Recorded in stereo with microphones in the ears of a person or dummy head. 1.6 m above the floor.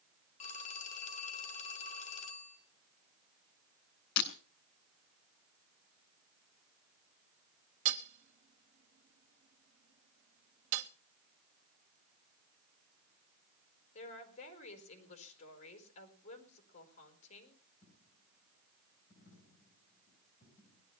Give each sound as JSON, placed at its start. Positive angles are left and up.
{"t": 0.4, "sound": "a phone ringing", "side_deg": 40, "distance_m": 3.5}
{"t": 4.2, "sound": "breaking glass", "side_deg": 55, "distance_m": 2.5}
{"t": 7.8, "sound": "hammering", "side_deg": -70, "distance_m": 1.4}
{"t": 13.9, "sound": "a woman speaking", "side_deg": 40, "distance_m": 4.5}
{"t": 17.8, "sound": "a dropped coin", "side_deg": 45, "distance_m": 5.5}